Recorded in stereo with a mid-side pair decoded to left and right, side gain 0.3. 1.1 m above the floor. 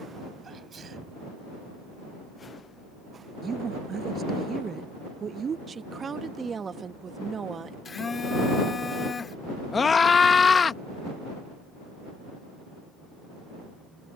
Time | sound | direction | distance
0.4 | a sneeze | 65° right | ?
3.4 | a woman speaking | 60° right | ?
5.7 | a woman speaking | 55° right | ?
7.8 | a phone buzzing | 50° left | ?
9.7 | a scream | 55° left | ?